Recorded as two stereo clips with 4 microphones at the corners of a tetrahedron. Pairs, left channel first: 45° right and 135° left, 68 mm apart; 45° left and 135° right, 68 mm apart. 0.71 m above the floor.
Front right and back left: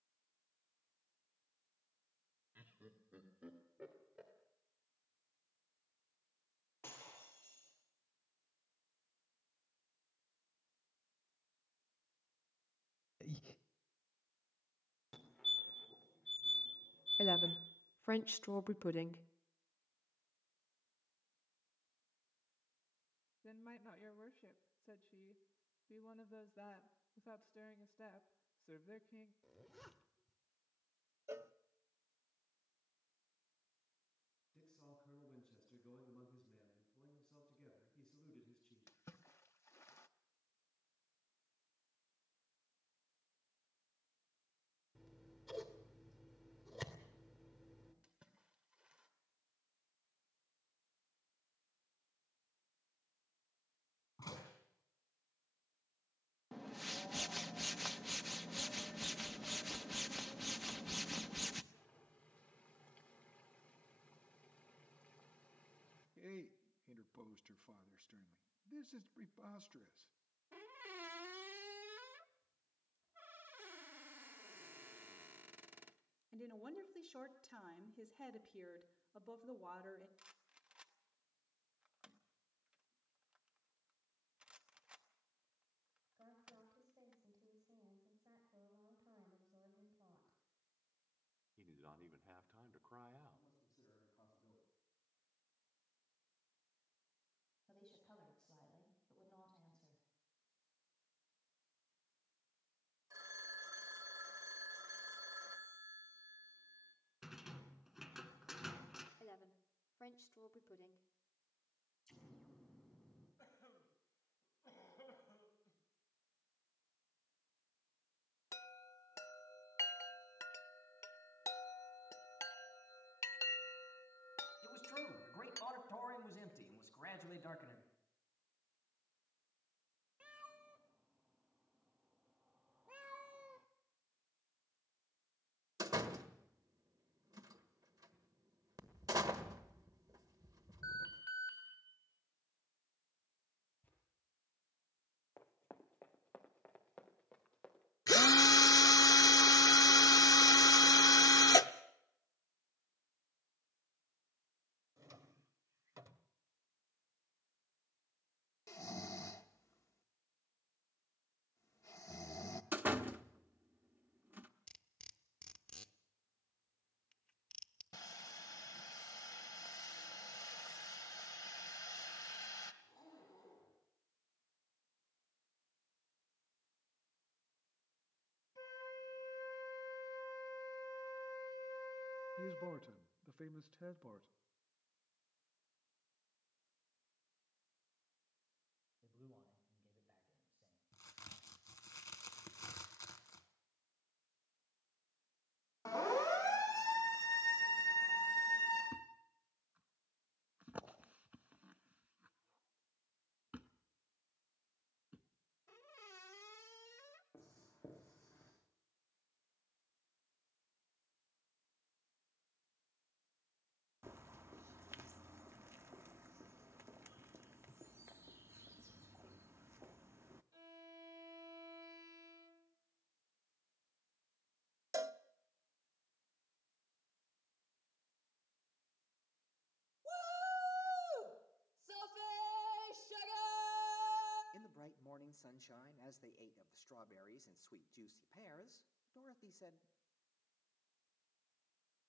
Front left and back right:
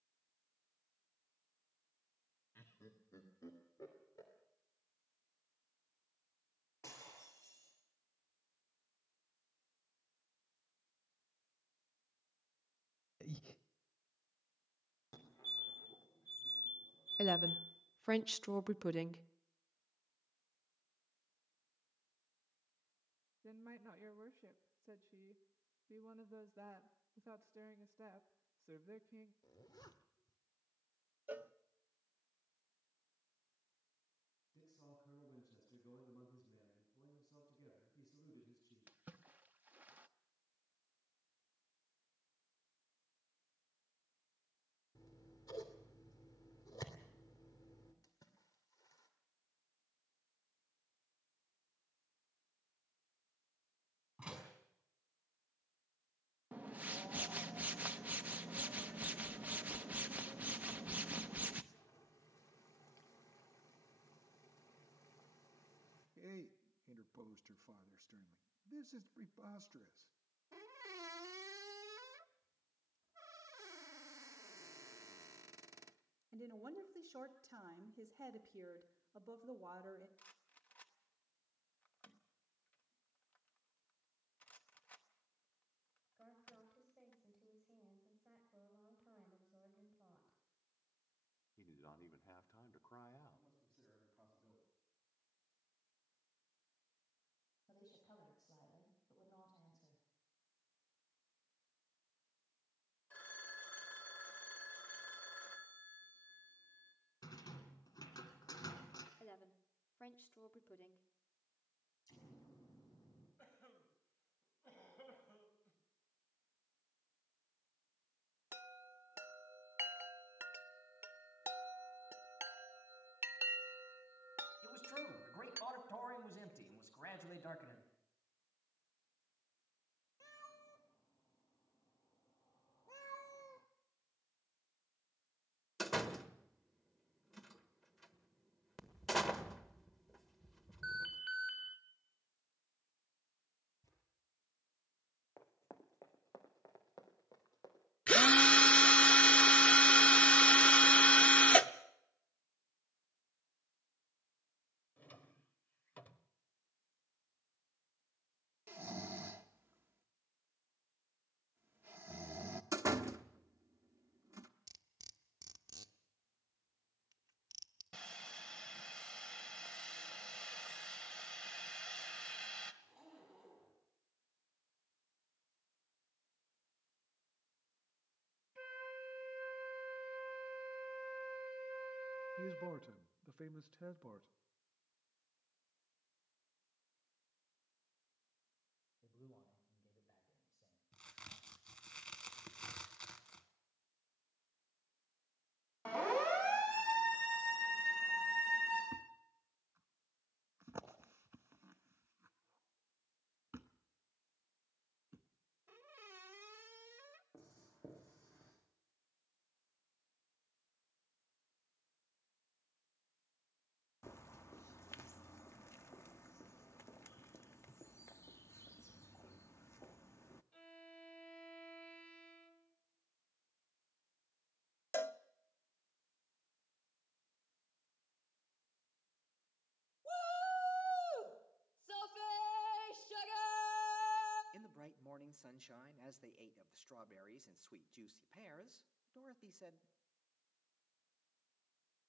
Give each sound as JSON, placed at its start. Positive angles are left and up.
{"t": 2.5, "sound": "laughter", "azimuth_deg": 90, "distance_m": 1.8}
{"t": 6.8, "sound": "breaking glass", "azimuth_deg": 5, "distance_m": 4.5}
{"t": 13.2, "sound": "breathing", "azimuth_deg": -5, "distance_m": 0.5}
{"t": 15.1, "sound": "a fire alarm", "azimuth_deg": 40, "distance_m": 3.0}
{"t": 17.2, "sound": "a woman speaking", "azimuth_deg": -40, "distance_m": 0.5}
{"t": 23.4, "sound": "a woman speaking", "azimuth_deg": -90, "distance_m": 0.8}
{"t": 29.4, "sound": "a zipper", "azimuth_deg": 45, "distance_m": 1.0}
{"t": 31.3, "sound": "a cowbell", "azimuth_deg": 165, "distance_m": 0.8}
{"t": 34.5, "sound": "a man speaking", "azimuth_deg": 35, "distance_m": 7.0}
{"t": 38.9, "sound": "a splash", "azimuth_deg": -75, "distance_m": 0.7}
{"t": 45.0, "sound": "scissors", "azimuth_deg": 45, "distance_m": 2.5}
{"t": 48.0, "sound": "a splash", "azimuth_deg": 65, "distance_m": 2.0}
{"t": 54.2, "sound": "a door slam", "azimuth_deg": -55, "distance_m": 5.0}
{"t": 56.5, "sound": "a whoosh", "azimuth_deg": -140, "distance_m": 0.8}
{"t": 61.7, "sound": "boiling", "azimuth_deg": 20, "distance_m": 2.5}
{"t": 66.2, "sound": "a man speaking", "azimuth_deg": -160, "distance_m": 0.8}
{"t": 70.5, "sound": "a squeak", "azimuth_deg": -170, "distance_m": 0.7}
{"t": 76.3, "sound": "a woman speaking", "azimuth_deg": -155, "distance_m": 1.3}
{"t": 80.2, "sound": "a rattle", "azimuth_deg": 85, "distance_m": 1.0}
{"t": 86.2, "sound": "a woman speaking", "azimuth_deg": 140, "distance_m": 4.0}
{"t": 91.6, "sound": "a man speaking", "azimuth_deg": 80, "distance_m": 1.4}
{"t": 93.3, "sound": "a man speaking", "azimuth_deg": -35, "distance_m": 5.5}
{"t": 97.7, "sound": "a woman speaking", "azimuth_deg": 30, "distance_m": 5.0}
{"t": 103.1, "sound": "a phone ringing", "azimuth_deg": 110, "distance_m": 2.0}
{"t": 107.2, "sound": "a rattle", "azimuth_deg": 50, "distance_m": 2.5}
{"t": 109.2, "sound": "a woman speaking", "azimuth_deg": -10, "distance_m": 1.5}
{"t": 112.1, "sound": "an explosion", "azimuth_deg": 35, "distance_m": 6.5}
{"t": 113.4, "sound": "a cough", "azimuth_deg": -15, "distance_m": 5.0}
{"t": 118.5, "sound": "a chime", "azimuth_deg": -85, "distance_m": 0.7}
{"t": 124.6, "sound": "a man speaking", "azimuth_deg": -5, "distance_m": 5.0}
{"t": 130.2, "sound": "a cat meowing", "azimuth_deg": 65, "distance_m": 1.6}
{"t": 135.8, "sound": "a door slam", "azimuth_deg": 135, "distance_m": 1.4}
{"t": 140.8, "sound": "an alarm", "azimuth_deg": -45, "distance_m": 5.5}
{"t": 143.8, "sound": "tearing paper", "azimuth_deg": 15, "distance_m": 6.5}
{"t": 145.4, "sound": "running footsteps", "azimuth_deg": -5, "distance_m": 1.6}
{"t": 148.1, "sound": "a drill", "azimuth_deg": -25, "distance_m": 0.6}
{"t": 155.0, "sound": "a drawer", "azimuth_deg": 105, "distance_m": 0.8}
{"t": 158.7, "sound": "snoring", "azimuth_deg": -80, "distance_m": 0.9}
{"t": 162.7, "sound": "a door slam", "azimuth_deg": -170, "distance_m": 0.9}
{"t": 164.7, "sound": "cutlery clinking", "azimuth_deg": -120, "distance_m": 0.7}
{"t": 167.9, "sound": "sawing", "azimuth_deg": -30, "distance_m": 1.5}
{"t": 172.8, "sound": "a zipper", "azimuth_deg": -50, "distance_m": 7.5}
{"t": 178.6, "sound": "a flute", "azimuth_deg": -55, "distance_m": 4.0}
{"t": 182.4, "sound": "a man speaking", "azimuth_deg": 175, "distance_m": 0.7}
{"t": 189.0, "sound": "a man speaking", "azimuth_deg": 75, "distance_m": 3.0}
{"t": 190.9, "sound": "a crack", "azimuth_deg": -30, "distance_m": 1.1}
{"t": 195.8, "sound": "a siren", "azimuth_deg": -20, "distance_m": 8.5}
{"t": 198.9, "sound": "a thud", "azimuth_deg": -165, "distance_m": 0.9}
{"t": 205.7, "sound": "a squeak", "azimuth_deg": -80, "distance_m": 0.8}
{"t": 207.3, "sound": "writing", "azimuth_deg": 5, "distance_m": 9.0}
{"t": 214.0, "sound": "a bird", "azimuth_deg": 90, "distance_m": 0.5}
{"t": 220.5, "sound": "a violin", "azimuth_deg": 120, "distance_m": 1.7}
{"t": 224.9, "sound": "a cowbell", "azimuth_deg": 100, "distance_m": 0.6}
{"t": 230.1, "sound": "a shout", "azimuth_deg": 110, "distance_m": 2.5}
{"t": 234.5, "sound": "a man speaking", "azimuth_deg": -55, "distance_m": 0.9}